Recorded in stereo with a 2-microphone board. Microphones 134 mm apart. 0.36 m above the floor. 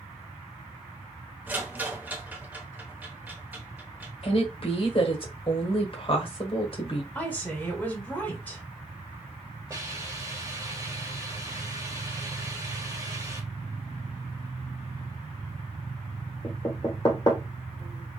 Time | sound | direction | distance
1.5 | a rattle | 10° right (ahead or behind) | 1.0 m
4.2 | a woman speaking | 45° left (ahead or behind) | 1.2 m
7.2 | a woman speaking | 10° left (ahead or behind) | 1.4 m
9.7 | a hiss | 25° right (ahead or behind) | 1.4 m
16.4 | knocking | 30° left (ahead or behind) | 1.3 m